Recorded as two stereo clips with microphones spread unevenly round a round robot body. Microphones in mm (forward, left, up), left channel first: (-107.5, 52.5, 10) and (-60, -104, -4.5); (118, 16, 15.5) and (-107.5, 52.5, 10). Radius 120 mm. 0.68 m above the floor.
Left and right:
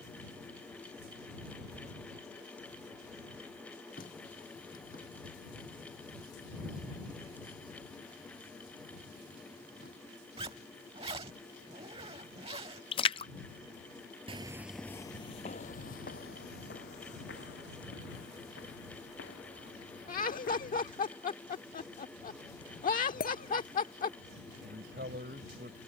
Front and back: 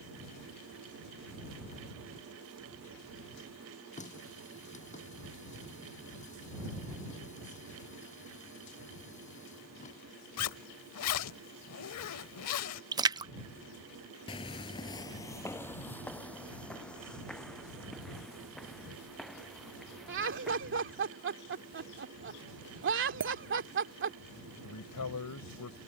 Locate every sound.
3.9 s a running tap: 50° left
10.4 s a zipper: 5° right
12.9 s a splash: 125° left
14.3 s footsteps: 50° right; by 20.6 s 80° left
20.1 s laughter: 140° left
23.2 s a clink: 135° left
24.6 s a man speaking: 20° right